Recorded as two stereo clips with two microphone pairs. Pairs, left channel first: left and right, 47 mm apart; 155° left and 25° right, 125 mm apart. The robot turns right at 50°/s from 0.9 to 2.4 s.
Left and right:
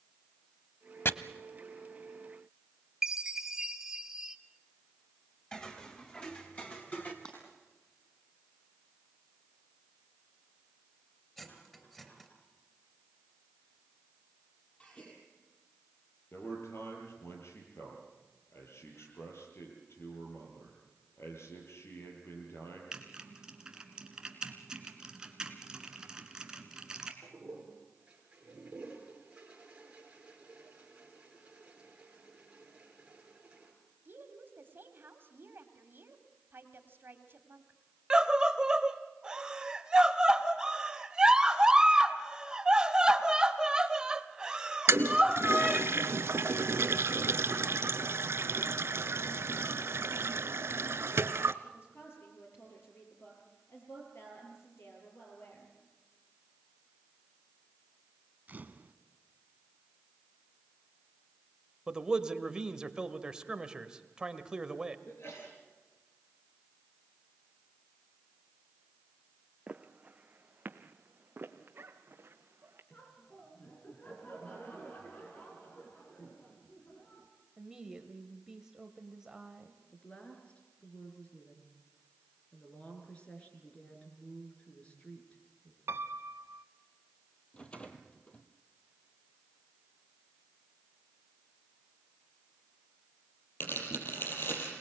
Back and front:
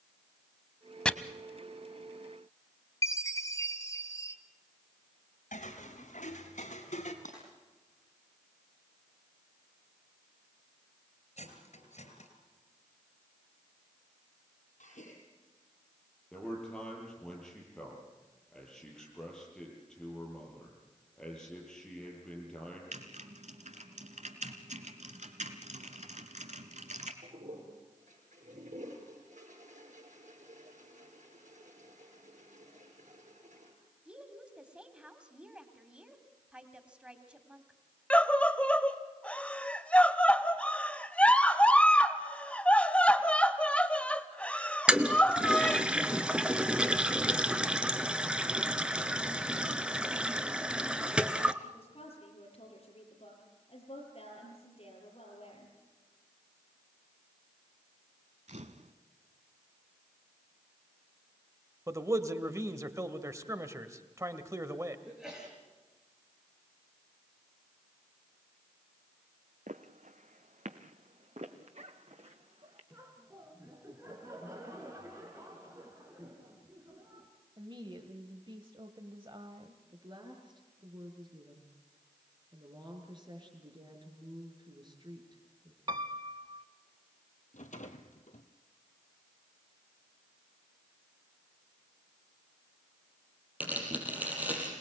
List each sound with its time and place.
1.1 s chopping: 75° left, 0.8 m; by 1.1 s 80° left, 0.8 m
3.0 s a chime: 160° right, 0.9 m
5.5 s footsteps: 160° left, 5 m; by 7.2 s 145° left, 3.5 m
7.2 s breaking glass: 155° left, 7 m
11.4 s cutlery clinking: 175° left, 3.5 m
14.8 s a gasp: 150° left, 6.5 m
16.3 s a man speaking: 70° left, 7 m
22.9 s typing on a keyboard: 15° right, 1.8 m
27.2 s a toilet flushing: 25° right, 5.5 m
34.0 s a woman speaking: 105° right, 2.5 m
38.1 s a scream: 140° right, 1.1 m
44.9 s a toilet flushing: 105° right, 0.8 m
51.6 s a woman speaking: 120° left, 7.5 m
58.5 s a camera shutter: 40° right, 1.1 m
61.9 s a man speaking: 40° right, 1.2 m
65.1 s a sneeze: 60° left, 5 m
69.7 s footsteps: 20° right, 1.1 m; by 72.8 s 55° right, 2.5 m
72.9 s laughter: 45° left, 3 m
77.6 s a woman speaking: 20° right, 1.2 m
79.9 s a woman speaking: 30° left, 4.5 m
85.9 s a piano: 80° right, 0.6 m
87.5 s a rattle: 155° left, 1.5 m
93.6 s tearing paper: 55° left, 5 m